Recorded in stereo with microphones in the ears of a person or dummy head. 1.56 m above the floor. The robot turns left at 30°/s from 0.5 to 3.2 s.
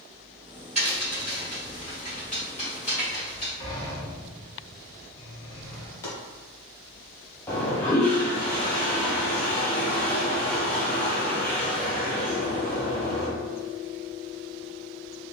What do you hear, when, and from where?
0.8 s a crack: 5° right (ahead or behind), 1.2 m; by 3.5 s 15° left (ahead or behind), 1.2 m
3.6 s a sliding door: 20° left (ahead or behind), 0.8 m
6.0 s chopping: 20° left (ahead or behind), 1.1 m
7.5 s a toilet flushing: 15° left (ahead or behind), 0.7 m